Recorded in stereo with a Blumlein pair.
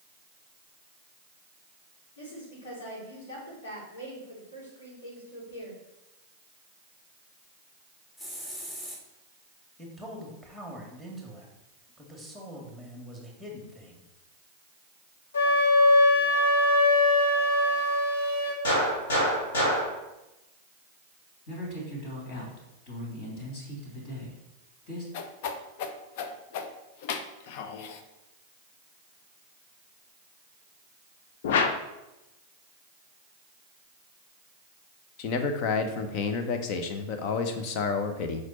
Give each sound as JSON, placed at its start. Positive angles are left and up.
{"t": 2.2, "sound": "a woman speaking", "azimuth_deg": 65, "distance_m": 3.5}
{"t": 8.2, "sound": "a hiss", "azimuth_deg": 20, "distance_m": 2.0}
{"t": 9.8, "sound": "a man speaking", "azimuth_deg": 5, "distance_m": 2.0}
{"t": 15.3, "sound": "a flute", "azimuth_deg": 65, "distance_m": 2.0}
{"t": 18.6, "sound": "a gunshot", "azimuth_deg": 65, "distance_m": 3.5}
{"t": 21.5, "sound": "a man speaking", "azimuth_deg": 45, "distance_m": 3.0}
{"t": 25.1, "sound": "a whoosh", "azimuth_deg": 50, "distance_m": 0.6}
{"t": 31.4, "sound": "a whoosh", "azimuth_deg": 55, "distance_m": 0.7}
{"t": 35.2, "sound": "a man speaking", "azimuth_deg": 40, "distance_m": 0.8}